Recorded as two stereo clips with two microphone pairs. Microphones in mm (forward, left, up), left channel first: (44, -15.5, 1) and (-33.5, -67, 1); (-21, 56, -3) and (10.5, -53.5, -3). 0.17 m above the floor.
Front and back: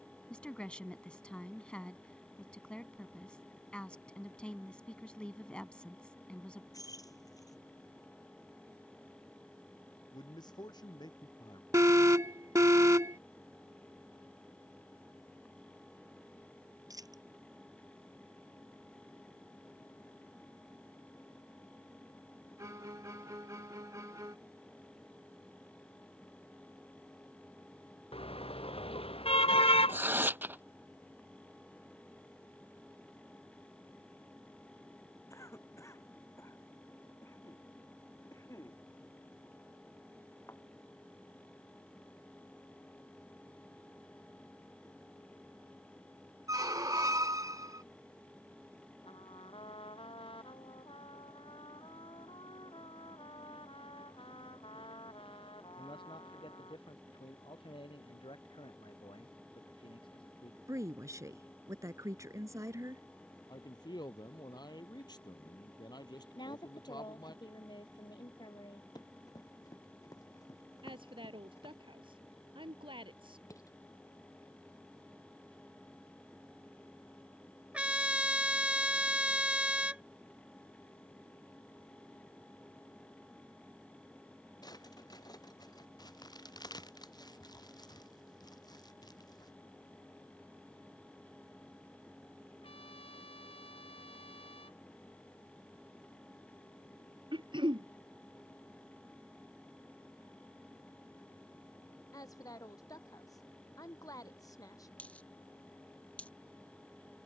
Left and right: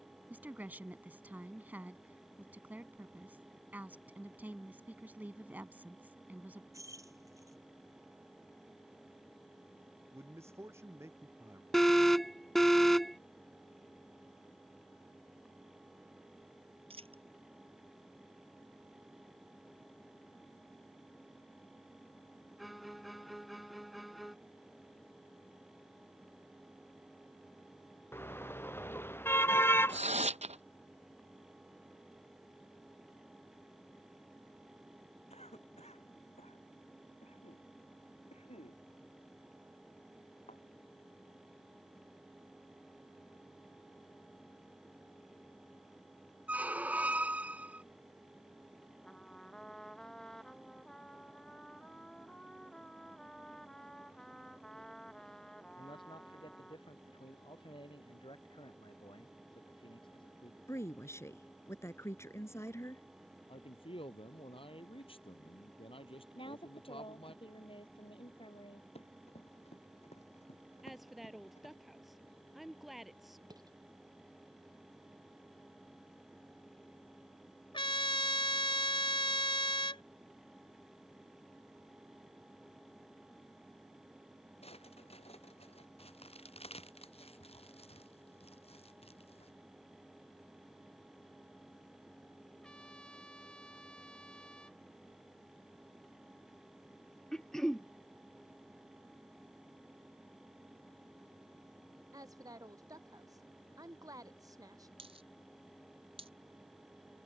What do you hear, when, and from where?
0.3 s a woman speaking: 30° right
6.7 s keys jangling: 15° right
10.1 s a man speaking: 10° right
11.7 s an alarm: 170° right
16.9 s a dropped coin: 100° right
22.6 s a violin: 165° right
28.1 s a car horn: 35° left
29.9 s tearing paper: 80° right
35.3 s a cough: 90° left
40.5 s a thud: 95° left
46.5 s a squeak: 145° right
49.0 s a trumpet: 20° left
55.8 s a man speaking: 60° left
60.7 s a woman speaking: 165° left
63.5 s a man speaking: 75° left
66.3 s a woman speaking: 70° left
69.0 s running footsteps: 80° left; by 71.8 s 95° left
70.8 s a woman speaking: 165° right
73.5 s dishes clattering: 20° right
77.7 s a trumpet: 140° left
84.6 s a drawer: 80° left
86.0 s a crack: 80° left
92.6 s a trumpet: 25° left
97.3 s throat clearing: 170° right
102.1 s a woman speaking: 20° right
105.0 s a dropped coin: 45° right